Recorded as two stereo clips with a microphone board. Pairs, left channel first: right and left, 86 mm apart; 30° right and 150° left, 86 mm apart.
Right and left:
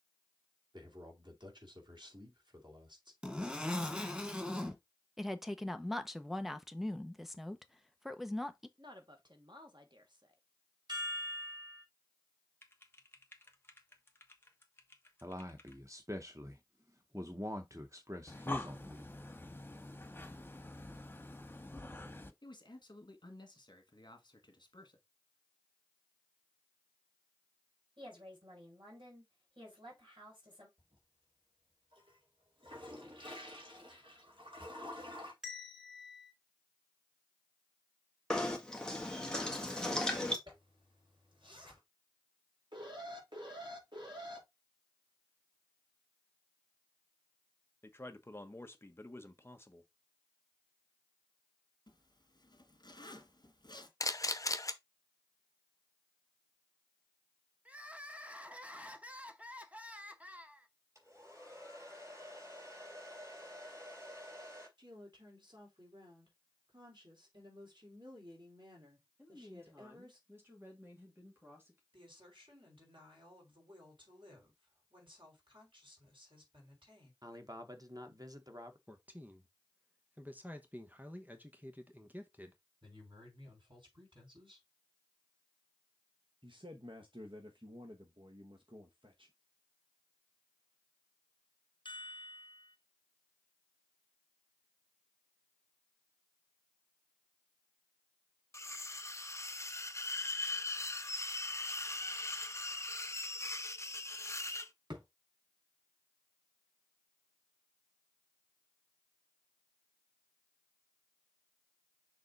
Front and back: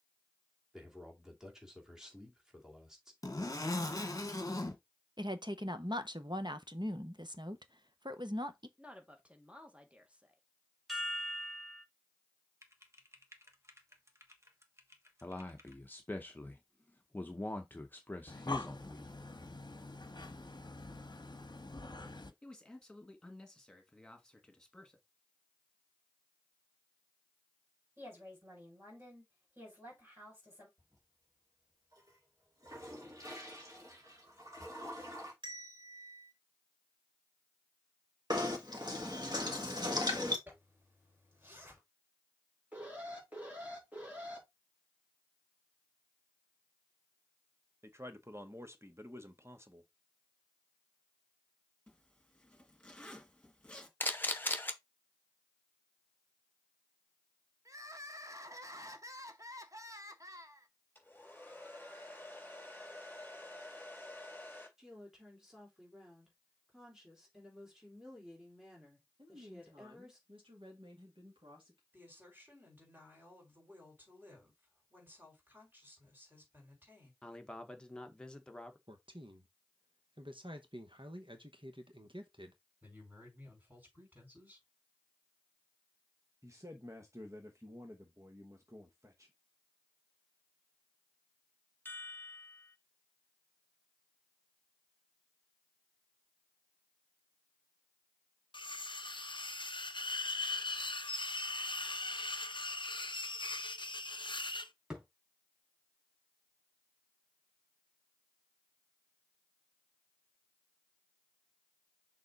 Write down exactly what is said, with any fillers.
They have robbed the Duchess of her sleep for the last... It had taken up much of one afternoon, this note, for it was not... E- not above ten miles, I dare say. Calliope, especially, was wont to express his own. It was absolutely unnecessary for the officer to disperse it. He has raised money in London. He has let the house to some... They tried to put on more speed, but it was impossible. Sheila turned softly round, conscious in a most humiliating manner in that she had ever... Mister Redmayne had been prosecuted. The assertion and denial of the will to live, when self-consciousness has been attained. Ali Baba did not visit the robber. fourteen. And besides being highly educated and gifted... Then you married me on false pretenses? He said, Master, that if you wanted a boy, you must go and fetch him.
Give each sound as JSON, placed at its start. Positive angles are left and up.
{"t": 0.7, "sound": "a man speaking", "azimuth_deg": 65, "distance_m": 2.5}
{"t": 3.2, "sound": "a zipper", "azimuth_deg": 15, "distance_m": 1.3}
{"t": 5.2, "sound": "a woman speaking", "azimuth_deg": 175, "distance_m": 0.8}
{"t": 8.8, "sound": "a woman speaking", "azimuth_deg": 75, "distance_m": 1.4}
{"t": 10.9, "sound": "a chime", "azimuth_deg": 60, "distance_m": 2.5}
{"t": 12.6, "sound": "typing on a keyboard", "azimuth_deg": -155, "distance_m": 1.2}
{"t": 15.2, "sound": "a man speaking", "azimuth_deg": 40, "distance_m": 0.7}
{"t": 18.3, "sound": "breathing", "azimuth_deg": -30, "distance_m": 0.8}
{"t": 22.4, "sound": "a man speaking", "azimuth_deg": -110, "distance_m": 1.8}
{"t": 28.0, "sound": "a woman speaking", "azimuth_deg": 90, "distance_m": 4.0}
{"t": 30.8, "sound": "a toilet flushing", "azimuth_deg": 100, "distance_m": 2.5}
{"t": 35.4, "sound": "a bell", "azimuth_deg": 175, "distance_m": 3.0}
{"t": 38.3, "sound": "knocking", "azimuth_deg": -170, "distance_m": 1.5}
{"t": 40.5, "sound": "a zipper", "azimuth_deg": 85, "distance_m": 4.0}
{"t": 42.7, "sound": "an alarm", "azimuth_deg": 80, "distance_m": 3.5}
{"t": 47.8, "sound": "a man speaking", "azimuth_deg": -150, "distance_m": 1.1}
{"t": 51.9, "sound": "a zipper", "azimuth_deg": -110, "distance_m": 1.8}
{"t": 54.0, "sound": "a camera shutter", "azimuth_deg": -85, "distance_m": 0.7}
{"t": 57.6, "sound": "crying", "azimuth_deg": 150, "distance_m": 0.8}
{"t": 61.0, "sound": "a hair dryer", "azimuth_deg": 40, "distance_m": 3.5}
{"t": 64.8, "sound": "a woman speaking", "azimuth_deg": 65, "distance_m": 3.5}
{"t": 69.2, "sound": "a woman speaking", "azimuth_deg": 150, "distance_m": 2.0}
{"t": 71.9, "sound": "a woman speaking", "azimuth_deg": 85, "distance_m": 4.5}
{"t": 77.2, "sound": "a man speaking", "azimuth_deg": 50, "distance_m": 1.0}
{"t": 78.9, "sound": "a man speaking", "azimuth_deg": 160, "distance_m": 0.9}
{"t": 82.8, "sound": "a man speaking", "azimuth_deg": 80, "distance_m": 4.5}
{"t": 86.4, "sound": "a man speaking", "azimuth_deg": 95, "distance_m": 0.9}
{"t": 91.8, "sound": "a chime", "azimuth_deg": -95, "distance_m": 0.6}
{"t": 98.5, "sound": "cutlery clinking", "azimuth_deg": -40, "distance_m": 0.7}
{"t": 104.9, "sound": "a thud", "azimuth_deg": 65, "distance_m": 3.5}